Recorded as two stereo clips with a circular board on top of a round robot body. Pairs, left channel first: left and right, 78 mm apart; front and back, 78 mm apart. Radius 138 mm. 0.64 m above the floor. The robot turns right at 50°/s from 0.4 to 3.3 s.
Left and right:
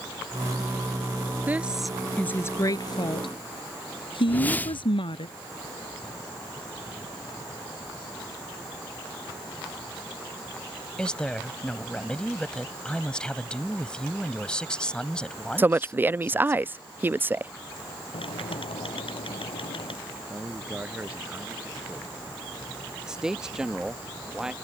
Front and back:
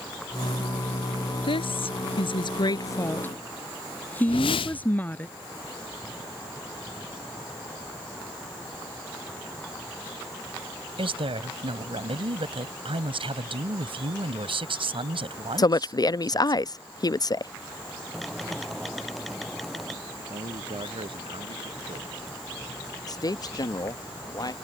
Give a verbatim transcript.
This is his great fault. He was modest. Is there no remedy but that I must have a duel with you and your six sons at once? So much for the enemy's eyes, he would say. States General Black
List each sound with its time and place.
1.5 s a woman speaking: 20° right; by 5.3 s 70° left
4.3 s a whoosh: 20° left
11.0 s a woman speaking: 170° left
15.6 s a woman speaking: 30° right
18.1 s typing on a keyboard: 90° left
20.1 s a man speaking: 165° right
23.1 s a man speaking: 10° right